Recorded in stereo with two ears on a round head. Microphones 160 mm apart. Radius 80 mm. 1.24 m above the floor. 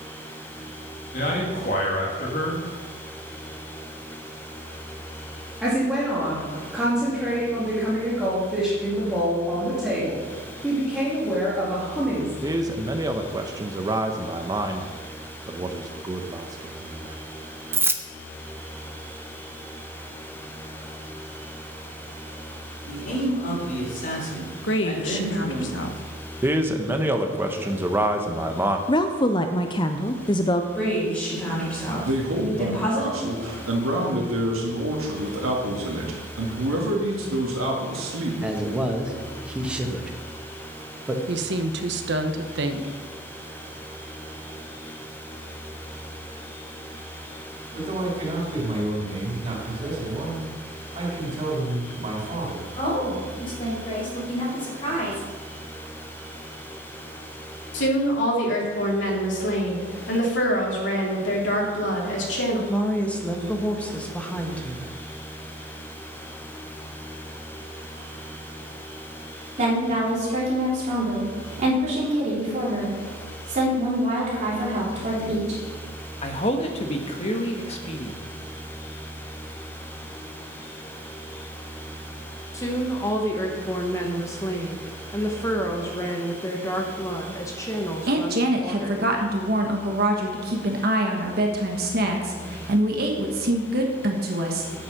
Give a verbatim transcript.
May I inquire after her? As he went on, concentrating on becoming a goldfish in the bowl on the table, he became aware of a humming. These and many other questions arise in my mind, but what is the good, master? The aim of the assassin. Grave, calm yourself. These and many other questions arise in my mind. Ralph will light my candle, Isabel. Grave, she found herself. They hold a puzzle, and round it there is an orchard with apples in it, and whoever eats those apples sleeps. As it was, he shivered. But he seemed too stunned to think. But though I cannot give my own name, not possessing one, I can tell them my father. Oh, exclaimed Grace, will be nothing surprised. Soon all the earthborn men were slain, and the furrows ran with their dark blood as channels. Marius left the horses behind him. Then Valley, striking out strongly, and pushing Kitty before her, sent one wild cry for help toward the beach. I hold it to be clearly expedient. Soon all the earthborn men were slain, and the furrows ran with their dark blood as channels. Aunt Janet had forgotten to warn Uncle Roger to keep an eye on our bedtime snacks, and we ate what seemed good unto us.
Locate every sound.
1.1 s a man speaking: 50° left (ahead or behind), 2.5 m
5.6 s a woman speaking: 5° right (ahead or behind), 2.5 m
12.4 s a man speaking: 20° right (ahead or behind), 0.7 m
17.7 s keys jangling: 15° right (ahead or behind), 0.6 m
22.9 s a man speaking: 45° left (ahead or behind), 3.5 m
24.6 s a woman speaking: 75° left (ahead or behind), 1.3 m
26.4 s a man speaking: 10° right (ahead or behind), 1.1 m
28.9 s a woman speaking: 25° left (ahead or behind), 0.5 m
30.7 s a woman speaking: 5° left (ahead or behind), 5 m
32.0 s a man speaking: 85° right, 1.9 m
38.4 s a man speaking: 5° right (ahead or behind), 1.4 m
41.3 s a woman speaking: 70° right (ahead or behind), 1.1 m
47.7 s a man speaking: 40° right (ahead or behind), 3.5 m
52.8 s a woman speaking: 30° left (ahead or behind), 5.5 m
57.7 s a woman speaking: 75° left (ahead or behind), 3 m
62.7 s a woman speaking: 10° left (ahead or behind), 1.4 m
69.6 s a woman speaking: 40° right (ahead or behind), 3.5 m
76.2 s a man speaking: 35° left (ahead or behind), 1.2 m
82.5 s a woman speaking: 15° left (ahead or behind), 1.0 m
88.1 s a woman speaking: 55° right (ahead or behind), 1.4 m